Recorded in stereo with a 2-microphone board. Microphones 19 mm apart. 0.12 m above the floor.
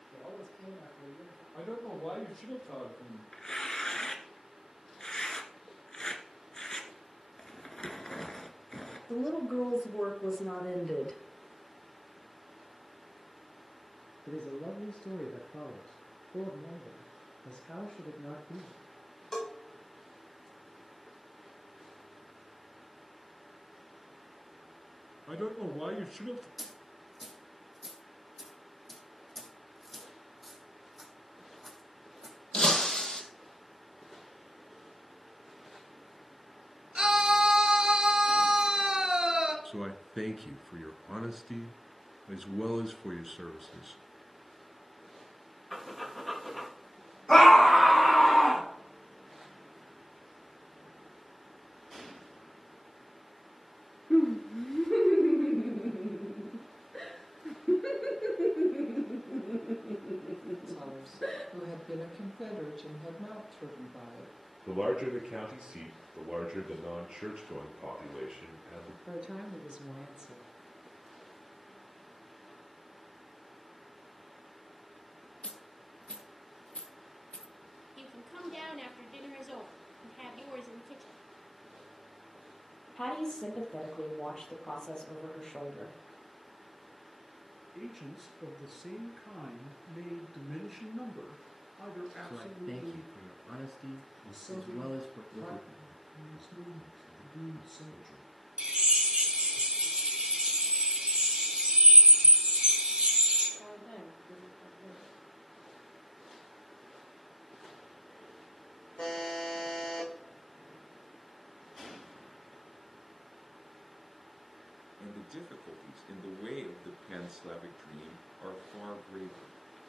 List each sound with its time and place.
0.1 s a man speaking: 25° left (ahead or behind), 5 m
1.5 s a man speaking: 10° left (ahead or behind), 5 m
3.3 s tearing paper: 35° left (ahead or behind), 1.6 m
9.1 s a woman speaking: 25° left (ahead or behind), 2.5 m
14.3 s a man speaking: 45° left (ahead or behind), 1.8 m
19.3 s a bell: 30° left (ahead or behind), 7.5 m
25.3 s a man speaking: 15° right (ahead or behind), 1.1 m
26.6 s a dropped coin: 5° right (ahead or behind), 3 m
32.5 s breaking glass: 55° left (ahead or behind), 2 m
37.0 s a scream: 45° right (ahead or behind), 2.5 m
39.6 s a man speaking: 15° right (ahead or behind), 1.2 m
45.7 s breathing: 10° right (ahead or behind), 4 m
47.3 s a scream: 30° left (ahead or behind), 7 m
54.1 s laughter: 25° left (ahead or behind), 1.8 m
60.7 s a woman speaking: 5° right (ahead or behind), 4 m
64.7 s a man speaking: 55° right (ahead or behind), 2.5 m
69.1 s a woman speaking: 40° right (ahead or behind), 2 m
75.4 s a dropped coin: 85° left, 0.9 m
78.0 s a woman speaking: 5° left (ahead or behind), 2.5 m
83.0 s a woman speaking: 40° left (ahead or behind), 4 m
87.8 s a man speaking: centre (ahead or behind), 2 m
92.2 s a man speaking: 10° right (ahead or behind), 1.4 m
94.2 s a man speaking: 15° left (ahead or behind), 1.9 m
98.6 s a drill: 55° right (ahead or behind), 2.5 m
103.6 s a woman speaking: 65° left (ahead or behind), 4 m
109.0 s a buzzer: 55° left (ahead or behind), 5 m
115.0 s a man speaking: 30° right (ahead or behind), 1.4 m